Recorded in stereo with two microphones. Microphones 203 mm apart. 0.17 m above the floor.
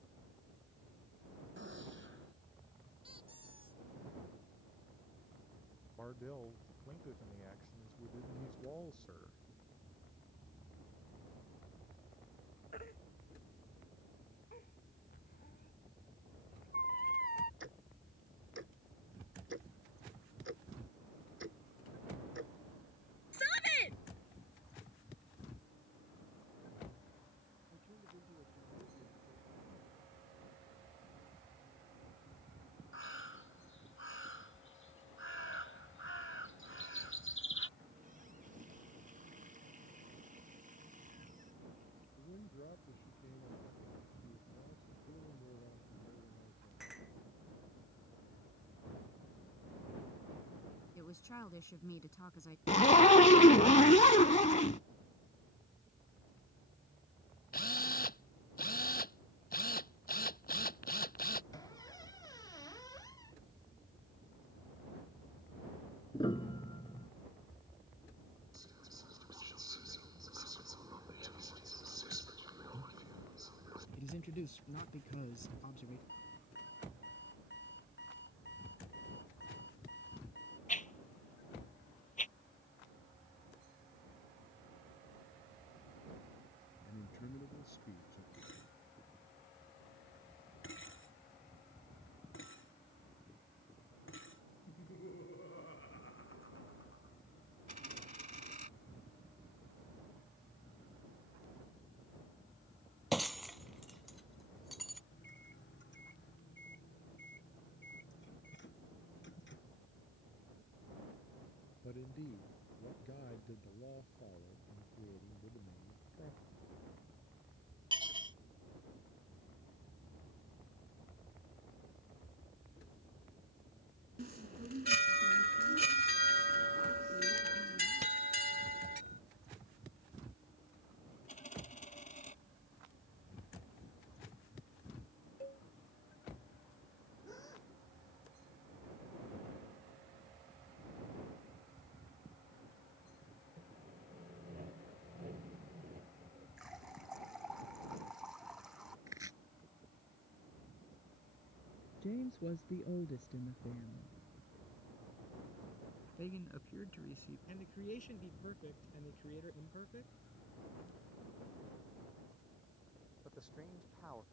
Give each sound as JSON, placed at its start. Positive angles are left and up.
{"t": 1.6, "sound": "a gunshot", "side_deg": -65}
{"t": 3.0, "sound": "a squeak", "side_deg": -25}
{"t": 6.0, "sound": "a man speaking", "side_deg": 5}
{"t": 12.7, "sound": "a baby crying", "side_deg": 45}
{"t": 17.6, "sound": "ticking", "side_deg": -75}
{"t": 23.3, "sound": "a shout", "side_deg": 60}
{"t": 27.7, "sound": "a man speaking", "side_deg": -35}
{"t": 32.9, "sound": "a bird", "side_deg": 75}
{"t": 37.8, "sound": "a running tap", "side_deg": -40}
{"t": 42.2, "sound": "a man speaking", "side_deg": 55}
{"t": 46.8, "sound": "a clink", "side_deg": 0}
{"t": 51.0, "sound": "a woman speaking", "side_deg": 15}
{"t": 52.7, "sound": "a zipper", "side_deg": 35}
{"t": 57.5, "sound": "a drill", "side_deg": 45}
{"t": 61.5, "sound": "a squeak", "side_deg": 15}
{"t": 66.1, "sound": "a piano", "side_deg": 25}
{"t": 68.5, "sound": "whispering", "side_deg": -20}
{"t": 74.0, "sound": "a man speaking", "side_deg": 40}
{"t": 76.1, "sound": "an alarm clock", "side_deg": 55}
{"t": 80.7, "sound": "a whoosh", "side_deg": 40}
{"t": 86.8, "sound": "a man speaking", "side_deg": 55}
{"t": 88.3, "sound": "dishes clattering", "side_deg": 80}
{"t": 94.7, "sound": "laughter", "side_deg": 75}
{"t": 97.7, "sound": "a dropped coin", "side_deg": -40}
{"t": 103.1, "sound": "breaking glass", "side_deg": 0}
{"t": 105.1, "sound": "a microwave", "side_deg": 65}
{"t": 111.8, "sound": "a man speaking", "side_deg": 60}
{"t": 117.9, "sound": "dishes clattering", "side_deg": -25}
{"t": 124.2, "sound": "a chime", "side_deg": -45}
{"t": 128.0, "sound": "a buzzer", "side_deg": -35}
{"t": 131.3, "sound": "a dropped coin", "side_deg": 35}
{"t": 135.4, "sound": "a cowbell", "side_deg": 45}
{"t": 137.2, "sound": "a gasp", "side_deg": 15}
{"t": 143.6, "sound": "sawing", "side_deg": -45}
{"t": 146.6, "sound": "a running tap", "side_deg": -5}
{"t": 149.1, "sound": "chopping", "side_deg": -15}
{"t": 152.0, "sound": "a woman speaking", "side_deg": 60}
{"t": 156.2, "sound": "a man speaking", "side_deg": 10}
{"t": 157.5, "sound": "a man speaking", "side_deg": 40}
{"t": 163.2, "sound": "a man speaking", "side_deg": -5}